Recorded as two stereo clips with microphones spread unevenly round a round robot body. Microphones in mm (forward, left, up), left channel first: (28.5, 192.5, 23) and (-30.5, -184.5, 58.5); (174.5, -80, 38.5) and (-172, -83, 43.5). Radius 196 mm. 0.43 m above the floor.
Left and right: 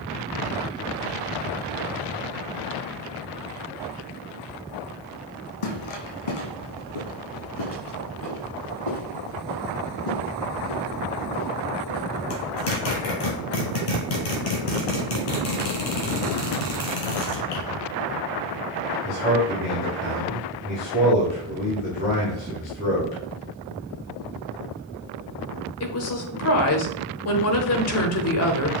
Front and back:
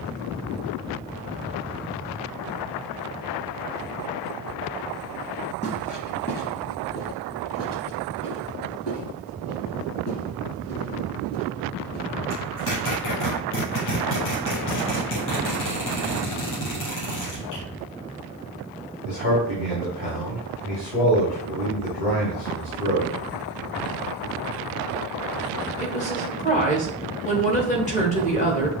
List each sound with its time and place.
5.6 s footsteps: 75° left, 1.2 m; by 12.1 s 50° left, 4.5 m
12.3 s a zipper: 60° left, 2 m
19.0 s a man speaking: 15° left, 2.5 m
25.8 s a woman speaking: 60° left, 1.1 m